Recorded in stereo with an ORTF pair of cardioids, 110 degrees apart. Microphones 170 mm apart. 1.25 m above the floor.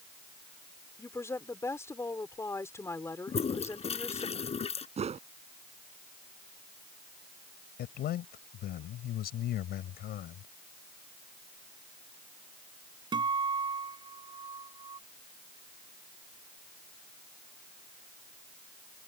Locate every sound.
1.0 s a woman speaking: 15° left
3.3 s a toilet flushing: 35° left
5.0 s a whoosh: 40° right
7.8 s a man speaking: 70° left
13.1 s a guitar: 25° right